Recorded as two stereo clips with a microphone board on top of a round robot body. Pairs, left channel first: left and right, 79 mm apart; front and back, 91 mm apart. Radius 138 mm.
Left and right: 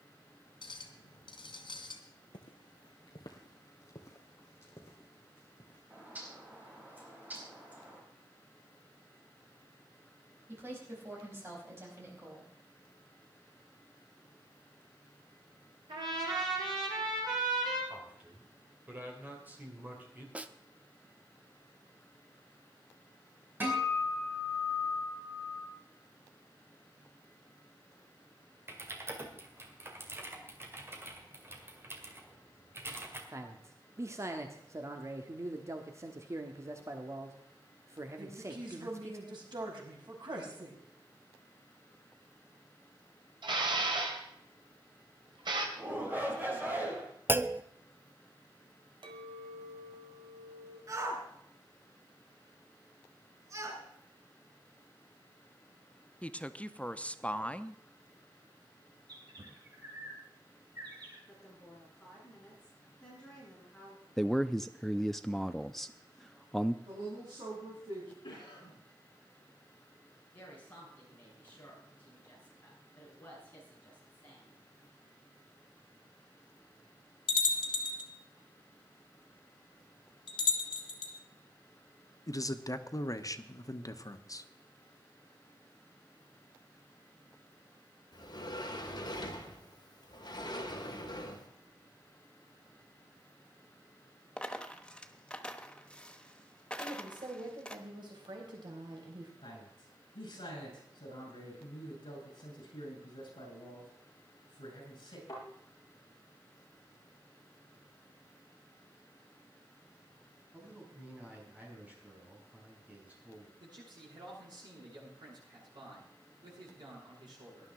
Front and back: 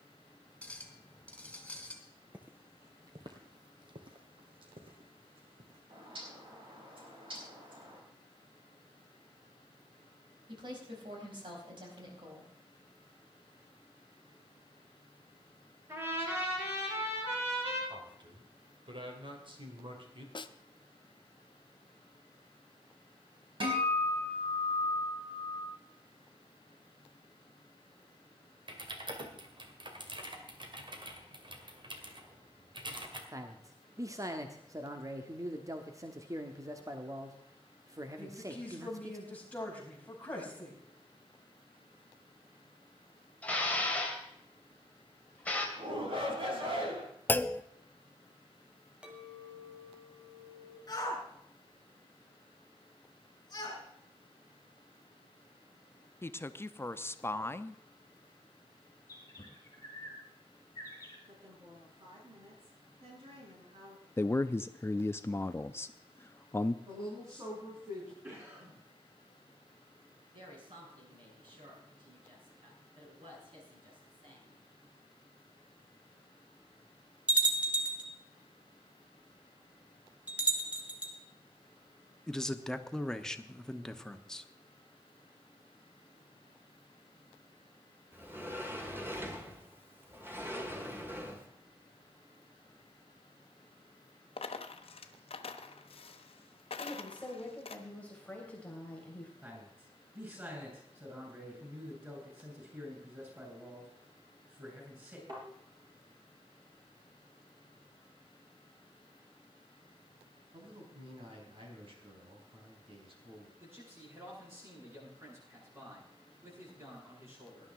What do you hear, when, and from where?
0.6 s a clink: 80° left, 2 m
2.3 s footsteps: 105° left, 0.9 m; by 5.8 s 160° left, 2.5 m
5.9 s a bird: 160° right, 4.5 m
10.5 s a woman speaking: 150° right, 5 m
15.9 s a trumpet: 115° right, 9.5 m
17.9 s a man speaking: 155° right, 3 m
20.4 s a snare drum: 20° right, 0.8 m
23.6 s a guitar: 155° right, 4.5 m
28.7 s typing on a keyboard: 150° right, 2 m
33.3 s a man speaking: 135° right, 1.4 m
38.2 s a woman speaking: 75° right, 5 m
43.4 s dishes clattering: 75° right, 2.5 m
45.8 s a shout: 155° right, 4.5 m
47.3 s a clunk: 50° right, 0.8 m
49.0 s a clink: 100° right, 2 m
50.9 s a shout: 45° right, 5.5 m
56.2 s a woman speaking: 35° left, 0.9 m
59.1 s a bird: 60° right, 3.5 m
61.3 s a woman speaking: 170° left, 7 m
64.2 s a man speaking: 10° left, 0.7 m
66.8 s a woman speaking: 125° right, 4.5 m
68.2 s a cough: 125° left, 6.5 m
70.3 s a woman speaking: 155° left, 6.5 m
77.3 s a bell: 105° left, 1.5 m
82.3 s a man speaking: 80° left, 1.1 m
88.1 s a sliding door: 115° left, 2 m
94.4 s a dropped coin: 10° left, 0.9 m
96.8 s a woman speaking: 75° right, 3 m
99.4 s a man speaking: 115° left, 7.5 m
105.3 s a thud: 140° left, 7 m
110.5 s a man speaking: 160° right, 4.5 m
113.6 s a man speaking: 115° right, 8.5 m